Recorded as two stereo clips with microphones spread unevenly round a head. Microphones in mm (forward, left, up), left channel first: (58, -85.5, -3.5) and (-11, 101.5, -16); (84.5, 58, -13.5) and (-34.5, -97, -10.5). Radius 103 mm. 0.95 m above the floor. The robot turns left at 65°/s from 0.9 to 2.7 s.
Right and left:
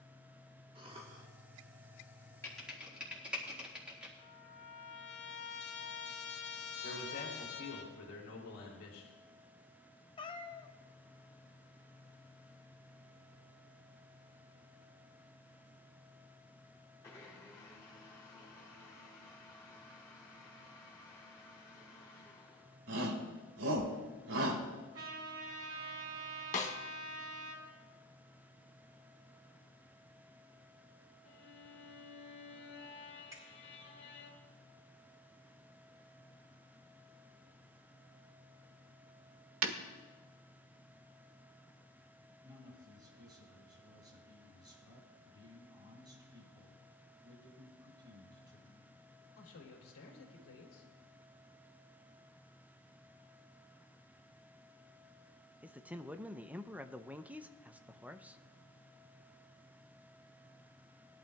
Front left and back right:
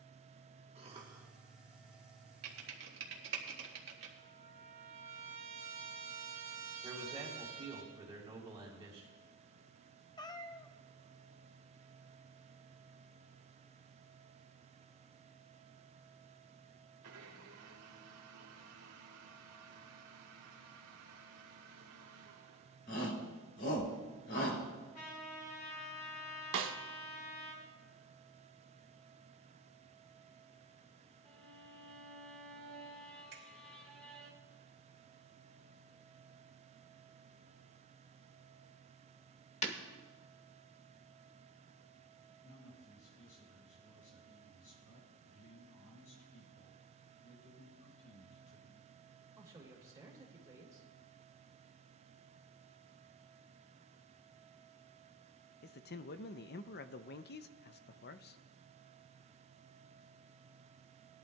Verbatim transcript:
There was ample field for their noble ambition. None of these visitors was at ease, but, being honest people, they didn't pretend to be. I'll show you upstairs, if you please. Is the Tin Woodman the Emperor of the Winkies? Asked the horse.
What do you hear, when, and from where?
0.8 s a cough: 170° left, 1.3 m; by 1.3 s 145° left, 1.3 m
2.4 s typing on a keyboard: 150° right, 1.7 m; by 4.1 s 165° right, 1.7 m
4.2 s a trumpet: 110° right, 2.5 m
6.8 s a man speaking: 55° right, 3 m
10.2 s a cat meowing: 15° right, 0.7 m
17.0 s a blender: 145° right, 1.9 m
22.9 s a shout: 95° left, 3 m
24.9 s a trumpet: 105° left, 3.5 m
26.5 s a snare drum: 120° right, 1.0 m
31.2 s a violin: 35° right, 1.6 m
33.3 s a finger snap: 175° right, 2 m
39.6 s breaking glass: 110° left, 1.0 m
42.4 s a man speaking: 40° left, 6 m
49.4 s a man speaking: 55° right, 3 m
55.6 s a man speaking: 30° left, 0.6 m